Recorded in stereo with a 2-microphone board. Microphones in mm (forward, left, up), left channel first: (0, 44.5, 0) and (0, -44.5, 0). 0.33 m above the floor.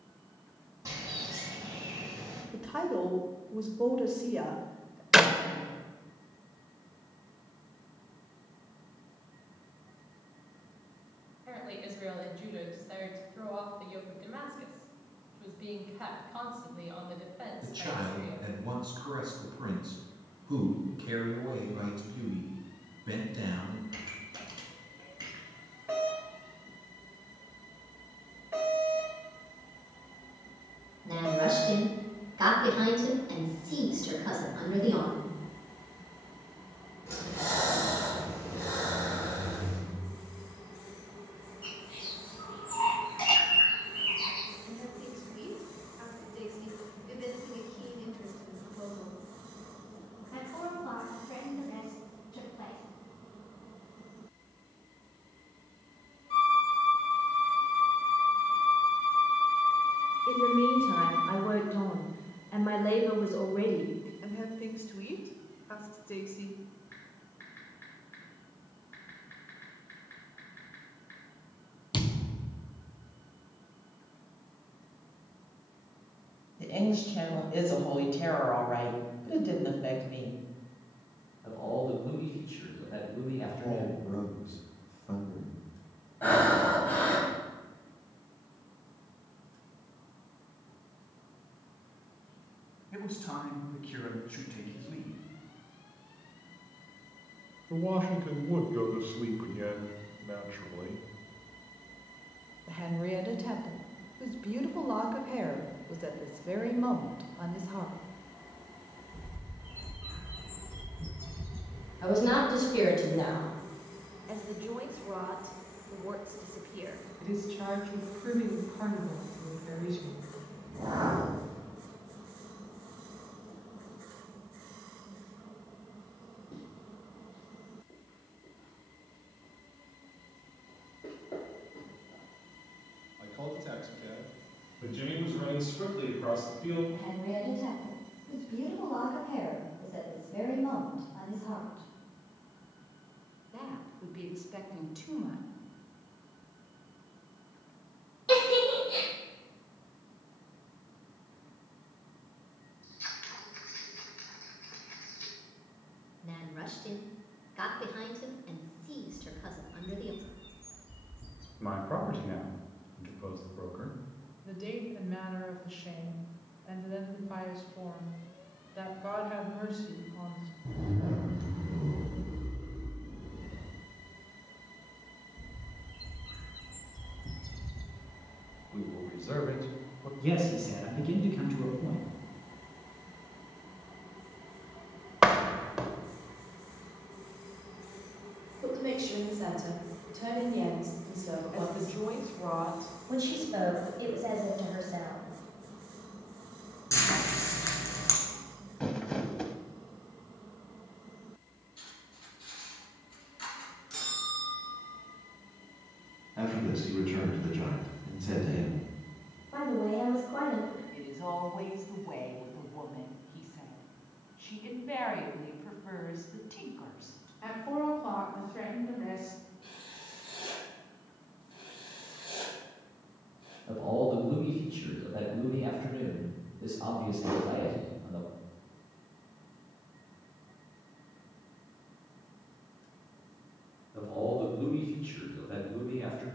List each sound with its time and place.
0.8 s a bird: 35° right (ahead or behind), 3 m
2.5 s a woman speaking: 5° right (ahead or behind), 0.9 m
5.1 s a clap: 5° right (ahead or behind), 0.7 m
11.5 s a woman speaking: 10° right (ahead or behind), 2.0 m
17.6 s a man speaking: 60° right (ahead or behind), 2 m
23.9 s a pop: 55° right (ahead or behind), 1.7 m
25.9 s a doorbell: 30° right (ahead or behind), 1.5 m
31.1 s a woman speaking: 50° right (ahead or behind), 2.5 m
37.1 s breathing: 30° left (ahead or behind), 3 m
41.6 s a bird: 70° left (ahead or behind), 2.5 m
44.6 s a woman speaking: 5° right (ahead or behind), 2.5 m
50.3 s a woman speaking: 65° left (ahead or behind), 3.5 m
56.3 s a violin: 85° left, 3 m
60.3 s a woman speaking: 25° left (ahead or behind), 1.0 m
64.2 s a woman speaking: 25° left (ahead or behind), 0.9 m
66.9 s typing on a keyboard: 25° left (ahead or behind), 3 m
71.9 s a thud: 60° left (ahead or behind), 1.2 m
76.6 s a woman speaking: 35° left (ahead or behind), 2.0 m
81.4 s a man speaking: 35° left (ahead or behind), 2 m
83.4 s a man speaking: 35° left (ahead or behind), 1.2 m
86.2 s breathing: 20° left (ahead or behind), 2 m
92.9 s a man speaking: 15° left (ahead or behind), 1.7 m
97.7 s a man speaking: 20° right (ahead or behind), 1.0 m
102.7 s a woman speaking: 15° right (ahead or behind), 0.8 m
109.1 s a bird: 25° right (ahead or behind), 1.8 m
112.0 s a woman speaking: 50° left (ahead or behind), 2.5 m
114.3 s a woman speaking: 20° right (ahead or behind), 0.9 m
117.2 s a woman speaking: 5° right (ahead or behind), 2.5 m
120.7 s a whoosh: 55° right (ahead or behind), 1.3 m
126.5 s footsteps: 60° left (ahead or behind), 2.5 m; by 132.2 s 80° left, 6 m
133.2 s a man speaking: 50° right (ahead or behind), 1.5 m
134.8 s a man speaking: 55° left (ahead or behind), 4 m
136.9 s a woman speaking: 30° left (ahead or behind), 2.5 m
143.5 s a woman speaking: 5° right (ahead or behind), 1.3 m
148.3 s a giggle: 70° left (ahead or behind), 4 m
152.8 s scissors: 25° left (ahead or behind), 1.2 m
156.2 s a woman speaking: 10° left (ahead or behind), 1.0 m
159.1 s a bird: 70° right (ahead or behind), 0.9 m
161.6 s a man speaking: 15° left (ahead or behind), 1.3 m
164.4 s a woman speaking: centre (ahead or behind), 1.4 m
170.7 s a zipper: 55° right (ahead or behind), 2.5 m
175.4 s a bird: 45° left (ahead or behind), 1.1 m
178.7 s a man speaking: 35° left (ahead or behind), 1.2 m
180.2 s a man speaking: 5° left (ahead or behind), 2.5 m
185.2 s a door slam: 5° right (ahead or behind), 1.0 m
188.6 s a woman speaking: 40° right (ahead or behind), 1.9 m
191.5 s a woman speaking: 15° left (ahead or behind), 1.2 m
193.1 s a woman speaking: 45° right (ahead or behind), 2 m
196.9 s frying: 35° left (ahead or behind), 1.7 m
198.8 s crumpling: 10° left (ahead or behind), 0.6 m
201.8 s cutlery clinking: 80° left, 3.5 m
203.9 s a bell: 5° left (ahead or behind), 1.8 m
206.4 s a man speaking: 10° right (ahead or behind), 2.5 m
209.5 s a woman speaking: 45° left (ahead or behind), 1.6 m
210.9 s a woman speaking: 25° left (ahead or behind), 1.8 m
217.4 s a woman speaking: 30° left (ahead or behind), 1.6 m
219.6 s writing: 75° left (ahead or behind), 2 m
223.7 s a man speaking: 45° right (ahead or behind), 1.6 m
227.2 s a whoosh: 35° right (ahead or behind), 1.2 m
233.9 s a man speaking: 15° left (ahead or behind), 3 m